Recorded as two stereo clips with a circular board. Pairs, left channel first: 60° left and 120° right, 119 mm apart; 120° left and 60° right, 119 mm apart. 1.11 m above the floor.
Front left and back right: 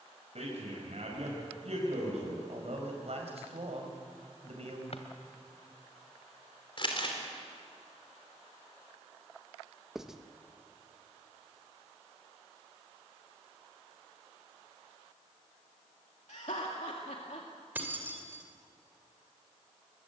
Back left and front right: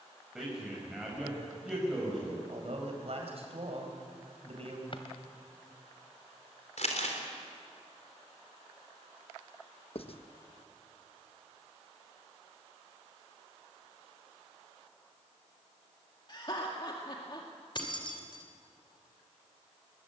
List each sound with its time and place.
0.3 s a man speaking: 145° right, 5.5 m
2.5 s a man speaking: 90° right, 4.5 m
4.9 s a drawer: 80° left, 2.0 m
6.8 s crumpling: 105° left, 4 m
9.9 s writing: 155° left, 1.1 m
16.3 s laughter: 75° left, 2 m
17.8 s keys jangling: 165° left, 2.5 m